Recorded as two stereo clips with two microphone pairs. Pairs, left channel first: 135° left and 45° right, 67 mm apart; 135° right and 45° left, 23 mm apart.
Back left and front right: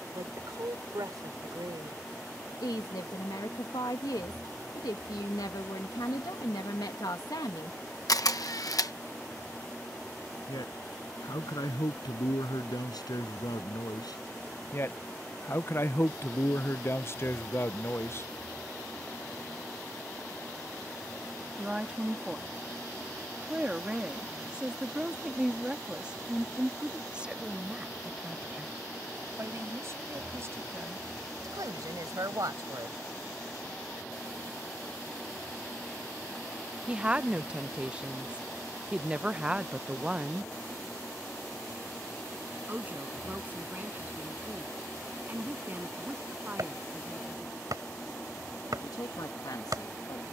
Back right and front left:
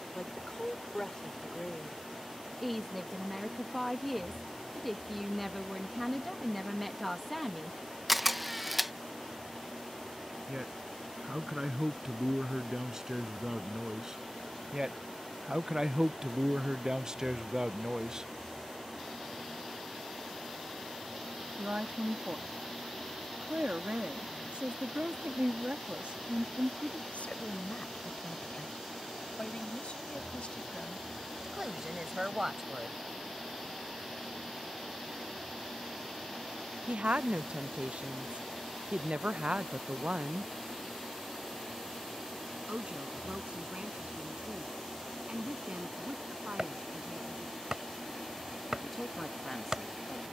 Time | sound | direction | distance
0.1 | a woman speaking | 70° right | ?
2.6 | a woman speaking | 140° left | ?
8.1 | a camera shutter | 135° left | ?
10.5 | a man speaking | 120° left | ?
14.7 | a man speaking | 100° left | ?
21.6 | a woman speaking | 30° left | ?
27.1 | a woman speaking | 120° right | ?
29.4 | a woman speaking | 95° right | ?
31.4 | a woman speaking | 15° right | ?
36.9 | a woman speaking | 35° left | ?
42.7 | a woman speaking | 20° left | ?
46.6 | chopping | 15° right | ?
48.8 | a woman speaking | 150° left | ?